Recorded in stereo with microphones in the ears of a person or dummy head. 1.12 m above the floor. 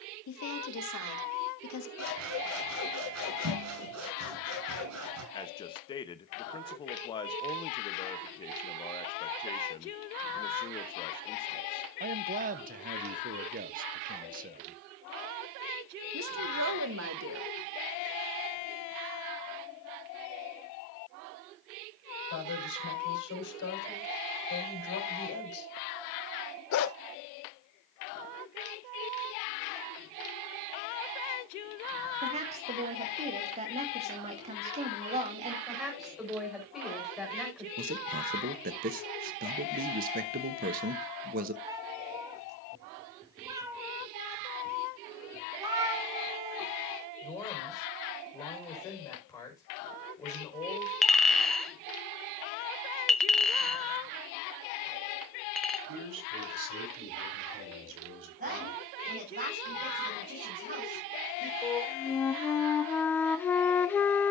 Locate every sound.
0.3 s a woman speaking: 90° left, 2.5 m
2.0 s scissors: 85° right, 6.5 m
5.3 s a man speaking: 20° left (ahead or behind), 0.9 m
12.0 s a man speaking: 40° right (ahead or behind), 0.6 m
16.1 s a woman speaking: 60° right (ahead or behind), 1.2 m
22.3 s a woman speaking: 75° left (ahead or behind), 4.5 m
26.7 s a dog barking: 60° left (ahead or behind), 1.2 m
32.2 s a woman speaking: 35° right (ahead or behind), 2 m
35.7 s a woman speaking: 5° right (ahead or behind), 4.5 m
37.8 s a man speaking: 45° right (ahead or behind), 1.1 m
41.6 s a cat meowing: 20° right (ahead or behind), 1.4 m
47.2 s a man speaking: 15° left (ahead or behind), 5 m
51.0 s a clink: 5° left (ahead or behind), 0.5 m
55.9 s a man speaking: 70° right (ahead or behind), 3.5 m
58.4 s a woman speaking: 45° right (ahead or behind), 8 m
61.6 s a flute: 10° left (ahead or behind), 0.5 m